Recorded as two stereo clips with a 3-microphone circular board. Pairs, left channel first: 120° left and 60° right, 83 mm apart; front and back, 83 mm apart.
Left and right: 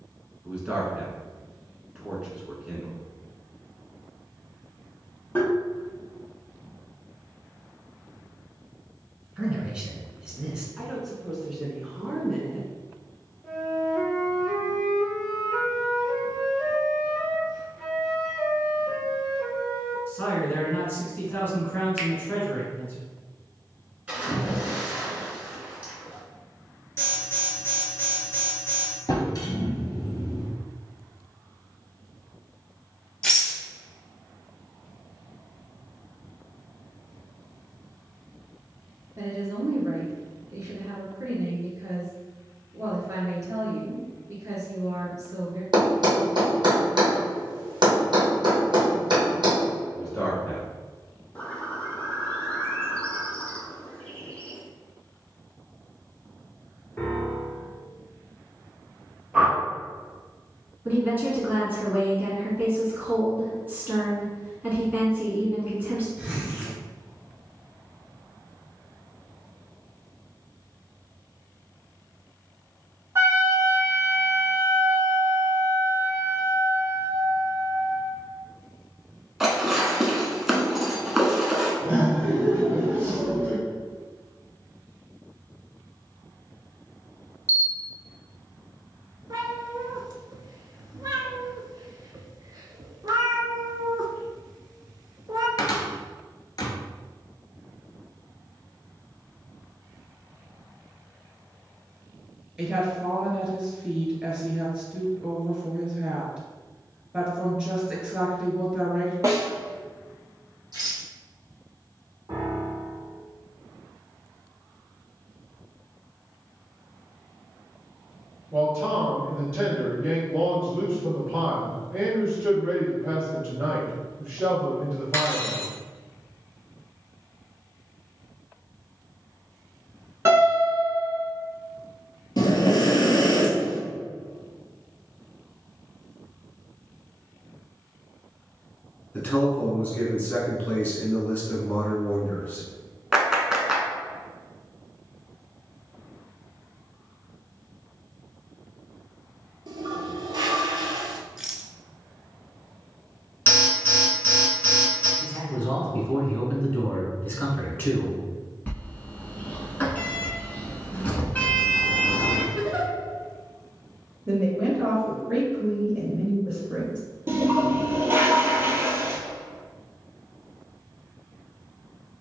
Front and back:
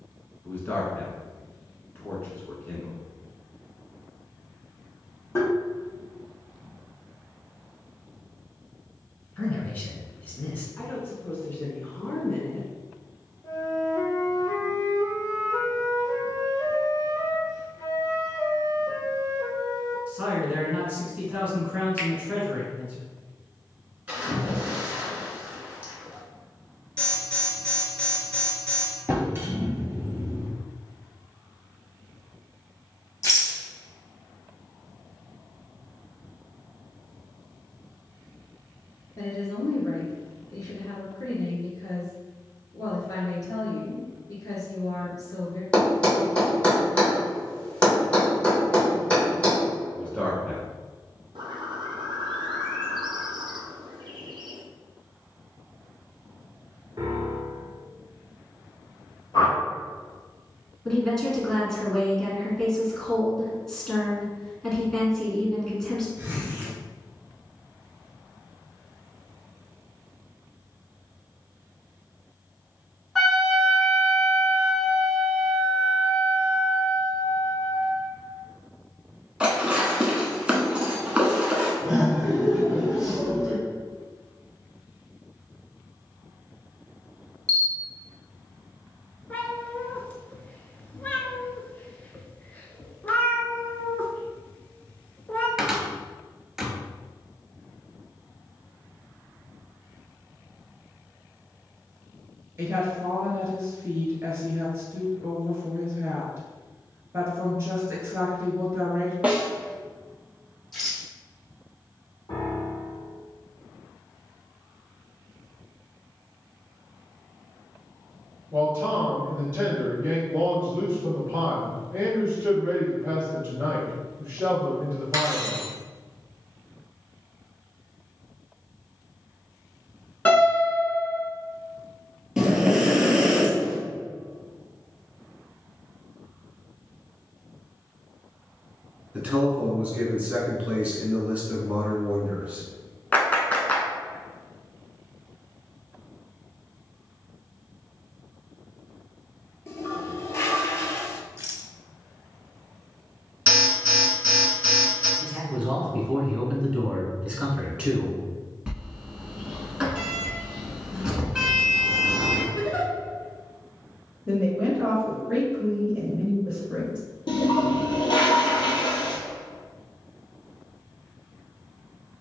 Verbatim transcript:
It was dark now. Torches were kindled. Her narration dismissed. I don't suppose there's any harm in it. Sire, there are not sixty thousand crowns in the treasury. Answered. Then it is only right that you should have a pretty name because, well, if I may tell you, because you are so very... It was dark now. When he ventured to glance her way again, her face was cold, stern, and he fancied even contempt... It had fallen at his feet as he had stooped over for his hat, but from just exactly what direction... While Tom and the tender yanked logs loose from the pile, Andrew stood ready to pass them to Knight, who shoved them into the firelight. The telephone was given second place in the list of modern wonders. His hat was off before he opened the door, his comforter too. Then they went off with great glee and many whisperings.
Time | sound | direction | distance
0.5 | a man speaking | straight ahead | 1.3 m
5.3 | tapping | 50° left | 1.9 m
9.4 | a man speaking | 5° right | 1.2 m
10.8 | a woman speaking | 25° left | 1.2 m
13.4 | a flute | 40° left | 1.1 m
20.1 | a man speaking | 140° left | 1.4 m
22.0 | a finger snap | 20° left | 1.0 m
24.1 | a splash | 120° right | 1.9 m
27.0 | an alarm | 70° left | 1.6 m
29.1 | a drawer | 125° left | 1.3 m
33.2 | a rattle | 40° left | 1.6 m
39.2 | a woman speaking | 25° right | 1.8 m
45.7 | a thud | 75° right | 2.0 m
49.9 | a man speaking | 55° left | 1.8 m
51.4 | a bird | 165° right | 0.8 m
57.0 | a piano | straight behind | 0.8 m
59.3 | a whoosh | 15° left | 1.4 m
60.9 | a woman speaking | 75° right | 1.6 m
66.2 | a zipper | 125° right | 1.3 m
73.2 | a trumpet | 80° right | 0.8 m
79.4 | dishes clattering | 135° right | 1.0 m
81.8 | laughter | 105° right | 1.8 m
87.5 | a camera shutter | 165° left | 0.7 m
89.3 | a cat meowing | 65° right | 0.7 m
95.6 | a cupboard door | 100° left | 0.7 m
102.6 | a woman speaking | 135° right | 1.6 m
109.2 | a snare drum | 105° right | 1.3 m
110.7 | a rattle | 85° right | 1.9 m
112.3 | a piano | 20° right | 1.4 m
118.5 | a man speaking | 125° right | 1.7 m
125.1 | cutlery clinking | 165° left | 1.0 m
130.2 | a piano | 50° right | 1.4 m
132.4 | breathing | 100° left | 0.8 m
139.1 | a man speaking | 145° left | 1.1 m
143.1 | a clap | 5° left | 0.8 m
149.7 | a toilet flushing | 55° right | 0.5 m
151.4 | a rattle | 140° right | 0.5 m
153.5 | an alarm | 145° left | 1.5 m
155.2 | a man speaking | 125° left | 1.1 m
158.7 | a sliding door | 120° left | 0.8 m
162.6 | a giggle | 15° right | 0.9 m
164.3 | a woman speaking | 110° right | 1.7 m
167.3 | a toilet flushing | straight ahead | 0.6 m